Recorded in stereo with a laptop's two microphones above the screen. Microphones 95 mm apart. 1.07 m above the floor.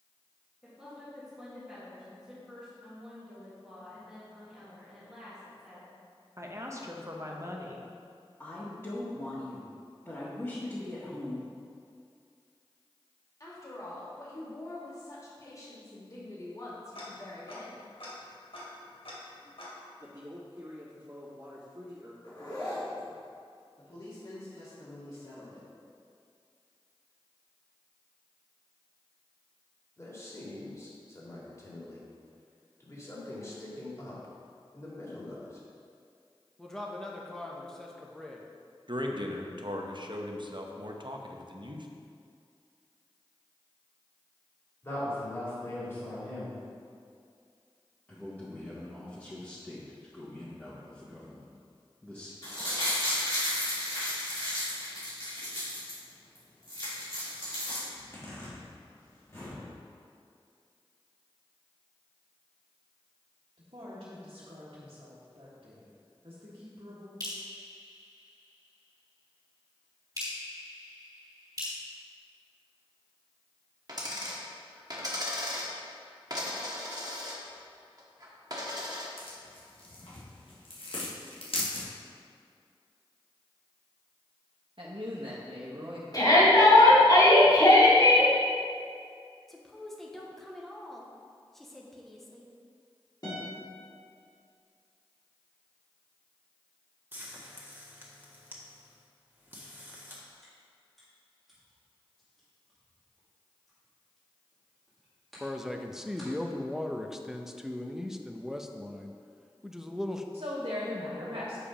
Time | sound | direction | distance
0.6 | a woman speaking | 5° right (ahead or behind) | 1.7 m
6.4 | a woman speaking | 30° right (ahead or behind) | 0.7 m
8.4 | a woman speaking | 30° left (ahead or behind) | 1.8 m
13.4 | a woman speaking | 35° left (ahead or behind) | 2.5 m
16.9 | ticking | 75° left (ahead or behind) | 2 m
20.0 | a man speaking | 25° right (ahead or behind) | 2 m
22.2 | a zipper | 45° left (ahead or behind) | 2.5 m
23.8 | a man speaking | 60° left (ahead or behind) | 2.5 m
30.0 | a man speaking | 30° left (ahead or behind) | 2.5 m
36.6 | a man speaking | 5° left (ahead or behind) | 0.9 m
38.9 | a man speaking | 50° right (ahead or behind) | 0.8 m
44.8 | a woman speaking | 25° left (ahead or behind) | 2.5 m
48.1 | a man speaking | 15° left (ahead or behind) | 1.7 m
52.4 | crumpling | 50° left (ahead or behind) | 2.5 m
57.9 | a zipper | 30° left (ahead or behind) | 2 m
63.6 | a woman speaking | 65° right (ahead or behind) | 1.5 m
67.2 | dripping | 40° right (ahead or behind) | 2.5 m
73.9 | a dropped coin | 40° right (ahead or behind) | 1.0 m
79.2 | tearing paper | 65° left (ahead or behind) | 1.5 m
84.8 | a man speaking | 60° right (ahead or behind) | 1.1 m
86.1 | a shout | 40° left (ahead or behind) | 3 m
89.5 | a woman speaking | 5° left (ahead or behind) | 0.8 m
93.2 | a guitar | 40° left (ahead or behind) | 2 m
97.1 | frying | 20° right (ahead or behind) | 1.6 m
100.4 | chewing | centre (ahead or behind) | 2 m
105.4 | a man speaking | 5° right (ahead or behind) | 0.6 m
110.3 | a woman speaking | 75° right (ahead or behind) | 1.6 m